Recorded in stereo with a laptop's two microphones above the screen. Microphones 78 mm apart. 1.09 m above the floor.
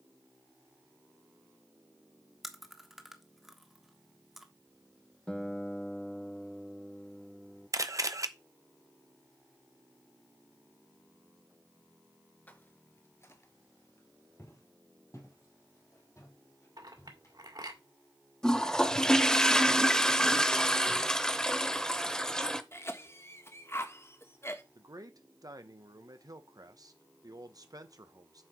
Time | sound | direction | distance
2.4 | chewing | 5° right (ahead or behind) | 1.3 m
5.3 | a guitar | 10° left (ahead or behind) | 0.6 m
7.7 | a camera shutter | 45° right (ahead or behind) | 0.7 m
12.5 | footsteps | 20° left (ahead or behind) | 1.1 m
16.8 | a clink | 55° right (ahead or behind) | 2 m
18.4 | a toilet flushing | 10° left (ahead or behind) | 0.8 m
22.7 | a cough | 35° left (ahead or behind) | 1.5 m
24.8 | a man speaking | 50° right (ahead or behind) | 1.0 m